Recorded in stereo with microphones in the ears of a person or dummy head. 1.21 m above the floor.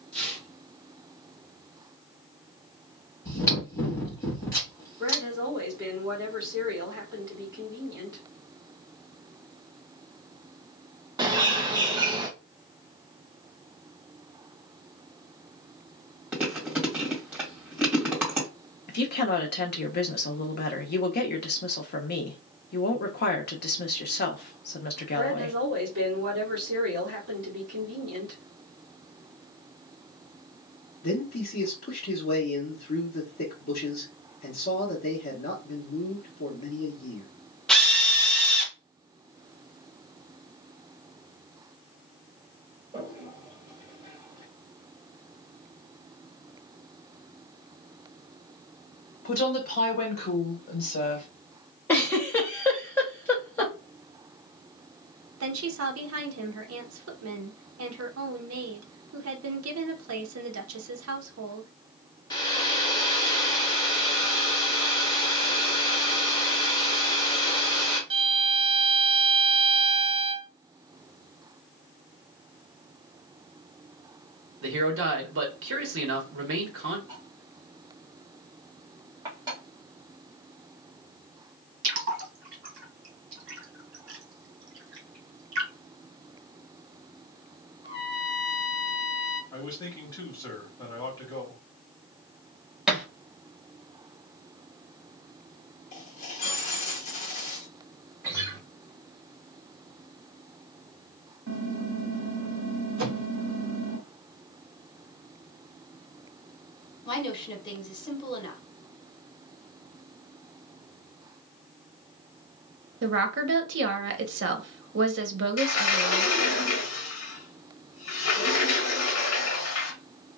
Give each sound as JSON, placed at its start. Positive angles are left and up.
{"t": 0.1, "sound": "tearing paper", "side_deg": 10, "distance_m": 1.4}
{"t": 3.2, "sound": "chewing", "side_deg": 20, "distance_m": 1.5}
{"t": 5.0, "sound": "a woman speaking", "side_deg": -15, "distance_m": 2.5}
{"t": 11.2, "sound": "a bird", "side_deg": -20, "distance_m": 0.6}
{"t": 16.3, "sound": "chewing", "side_deg": -5, "distance_m": 1.9}
{"t": 18.9, "sound": "a woman speaking", "side_deg": 50, "distance_m": 0.8}
{"t": 25.1, "sound": "a woman speaking", "side_deg": -55, "distance_m": 1.7}
{"t": 31.0, "sound": "a man speaking", "side_deg": 50, "distance_m": 1.2}
{"t": 37.7, "sound": "a drill", "side_deg": 5, "distance_m": 0.8}
{"t": 42.9, "sound": "a toilet flushing", "side_deg": -20, "distance_m": 2.0}
{"t": 49.2, "sound": "a woman speaking", "side_deg": 50, "distance_m": 1.5}
{"t": 51.9, "sound": "a giggle", "side_deg": 15, "distance_m": 1.2}
{"t": 55.4, "sound": "a woman speaking", "side_deg": -80, "distance_m": 0.9}
{"t": 62.3, "sound": "a hair dryer", "side_deg": 25, "distance_m": 1.3}
{"t": 68.1, "sound": "a violin", "side_deg": -40, "distance_m": 0.8}
{"t": 74.6, "sound": "a man speaking", "side_deg": -65, "distance_m": 1.4}
{"t": 77.1, "sound": "cutlery clinking", "side_deg": -20, "distance_m": 1.6}
{"t": 81.8, "sound": "a splash", "side_deg": -55, "distance_m": 2.5}
{"t": 87.8, "sound": "a trumpet", "side_deg": 45, "distance_m": 0.8}
{"t": 89.5, "sound": "a man speaking", "side_deg": 20, "distance_m": 1.5}
{"t": 92.9, "sound": "a thud", "side_deg": 0, "distance_m": 1.1}
{"t": 95.9, "sound": "a dropped coin", "side_deg": 45, "distance_m": 1.1}
{"t": 98.2, "sound": "a guitar", "side_deg": -20, "distance_m": 2.5}
{"t": 101.5, "sound": "typing on a keyboard", "side_deg": -65, "distance_m": 2.0}
{"t": 103.0, "sound": "a whoosh", "side_deg": -65, "distance_m": 1.8}
{"t": 107.0, "sound": "a woman speaking", "side_deg": 15, "distance_m": 1.1}
{"t": 113.0, "sound": "a woman speaking", "side_deg": -70, "distance_m": 0.9}
{"t": 115.6, "sound": "a sliding door", "side_deg": 80, "distance_m": 1.0}